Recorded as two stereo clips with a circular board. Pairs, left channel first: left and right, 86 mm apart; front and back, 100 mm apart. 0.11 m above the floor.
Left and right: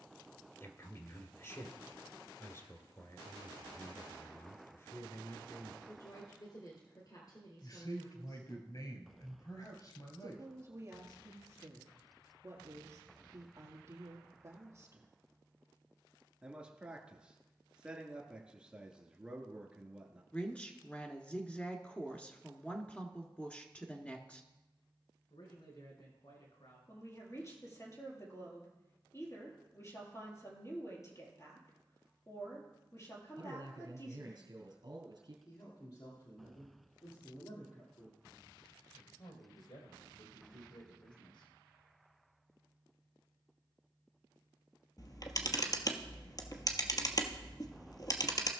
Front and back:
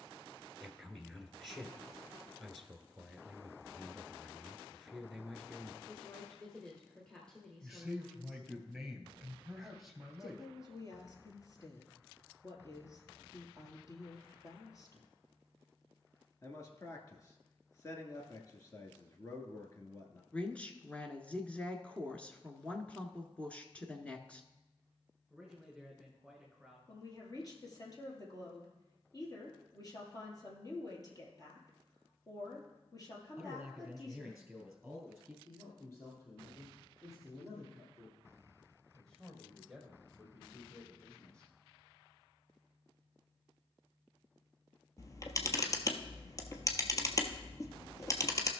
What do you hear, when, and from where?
0.6 s a man speaking: 90° left, 1.3 m
5.8 s a woman speaking: 80° left, 2 m
7.6 s a man speaking: 95° left, 2 m
10.2 s a woman speaking: 45° right, 2 m
16.4 s a man speaking: 20° right, 1.7 m
20.3 s a woman speaking: 55° left, 1.1 m
25.3 s a man speaking: 90° left, 4.5 m
26.9 s a woman speaking: 45° left, 3 m
33.4 s a man speaking: 100° right, 3 m
35.5 s a man speaking: 60° left, 3.5 m
38.9 s a man speaking: 80° left, 3.5 m
45.0 s a camera shutter: 50° left, 0.9 m